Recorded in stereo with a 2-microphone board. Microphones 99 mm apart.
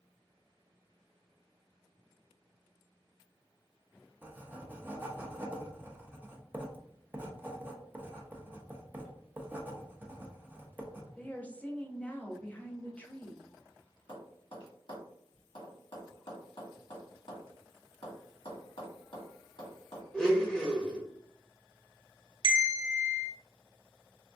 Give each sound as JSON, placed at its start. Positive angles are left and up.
{"t": 4.2, "sound": "writing", "side_deg": -20, "distance_m": 0.6}
{"t": 11.2, "sound": "a woman speaking", "side_deg": 15, "distance_m": 0.6}
{"t": 14.1, "sound": "tapping", "side_deg": 60, "distance_m": 1.4}
{"t": 20.1, "sound": "a blender", "side_deg": 10, "distance_m": 1.1}
{"t": 22.4, "sound": "a bell", "side_deg": -70, "distance_m": 1.2}